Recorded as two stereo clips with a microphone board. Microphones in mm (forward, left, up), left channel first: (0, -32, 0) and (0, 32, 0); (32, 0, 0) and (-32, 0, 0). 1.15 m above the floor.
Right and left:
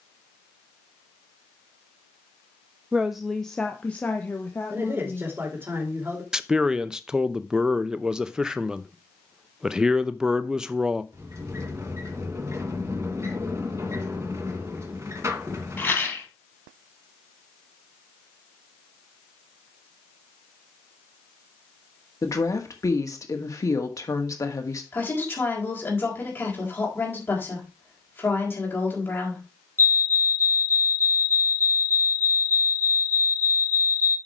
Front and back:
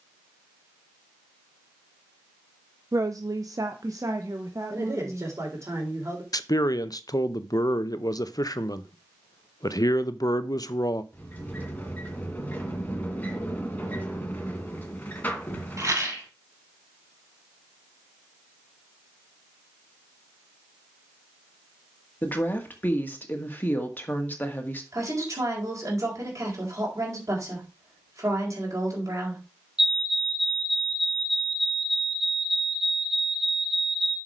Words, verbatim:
Rosalie sat beside her without moving. It is just like the time you held it. Experience told the bird it was a fisherman, but here the bird was wrong. The draft beast in the field turns the heavy... Cut into triangles and drop in a kettle of hot rendered butter. Fry until a golden brown.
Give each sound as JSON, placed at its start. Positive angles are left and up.
{"t": 2.9, "sound": "a woman speaking", "azimuth_deg": 160, "distance_m": 0.6}
{"t": 4.7, "sound": "a man speaking", "azimuth_deg": 145, "distance_m": 4.0}
{"t": 6.3, "sound": "a man speaking", "azimuth_deg": 10, "distance_m": 0.8}
{"t": 11.1, "sound": "a sliding door", "azimuth_deg": 60, "distance_m": 1.9}
{"t": 15.8, "sound": "a rattle", "azimuth_deg": -150, "distance_m": 5.0}
{"t": 22.2, "sound": "a woman speaking", "azimuth_deg": -60, "distance_m": 1.8}
{"t": 24.9, "sound": "a woman speaking", "azimuth_deg": -145, "distance_m": 4.5}
{"t": 29.8, "sound": "a fire alarm", "azimuth_deg": 95, "distance_m": 2.0}